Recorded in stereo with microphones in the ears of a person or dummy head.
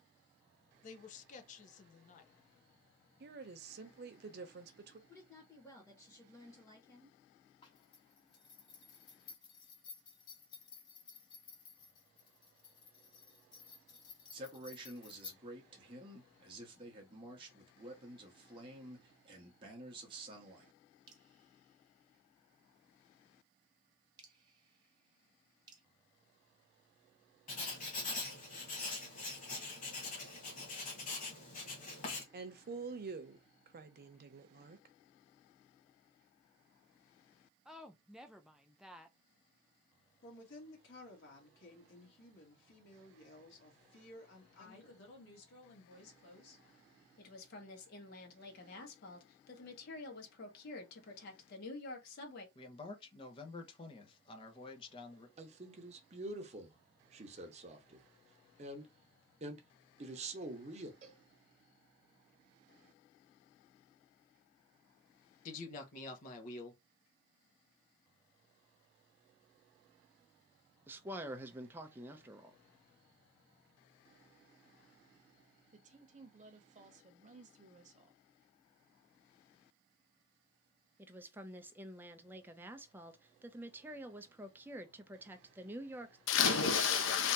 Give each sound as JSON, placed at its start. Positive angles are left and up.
{"t": 0.8, "sound": "a man speaking", "side_deg": 35, "distance_m": 0.7}
{"t": 3.2, "sound": "a woman speaking", "side_deg": -55, "distance_m": 0.7}
{"t": 5.1, "sound": "a woman speaking", "side_deg": 15, "distance_m": 1.0}
{"t": 7.6, "sound": "a zipper", "side_deg": 30, "distance_m": 1.3}
{"t": 14.3, "sound": "a man speaking", "side_deg": -30, "distance_m": 0.8}
{"t": 21.1, "sound": "dripping", "side_deg": -25, "distance_m": 1.1}
{"t": 27.5, "sound": "writing", "side_deg": 40, "distance_m": 1.5}
{"t": 32.3, "sound": "a woman speaking", "side_deg": -50, "distance_m": 0.6}
{"t": 37.6, "sound": "a woman speaking", "side_deg": -5, "distance_m": 0.5}
{"t": 40.2, "sound": "a woman speaking", "side_deg": 70, "distance_m": 2.0}
{"t": 44.5, "sound": "a woman speaking", "side_deg": 75, "distance_m": 2.0}
{"t": 47.2, "sound": "a woman speaking", "side_deg": 60, "distance_m": 1.4}
{"t": 52.5, "sound": "a man speaking", "side_deg": 30, "distance_m": 1.0}
{"t": 55.4, "sound": "a man speaking", "side_deg": -35, "distance_m": 0.7}
{"t": 61.0, "sound": "a cowbell", "side_deg": -35, "distance_m": 1.0}
{"t": 65.5, "sound": "a man speaking", "side_deg": 45, "distance_m": 1.1}
{"t": 70.9, "sound": "a man speaking", "side_deg": -15, "distance_m": 0.5}
{"t": 75.7, "sound": "a woman speaking", "side_deg": -40, "distance_m": 0.7}
{"t": 81.0, "sound": "a woman speaking", "side_deg": -15, "distance_m": 0.6}
{"t": 86.3, "sound": "a splash", "side_deg": 80, "distance_m": 0.5}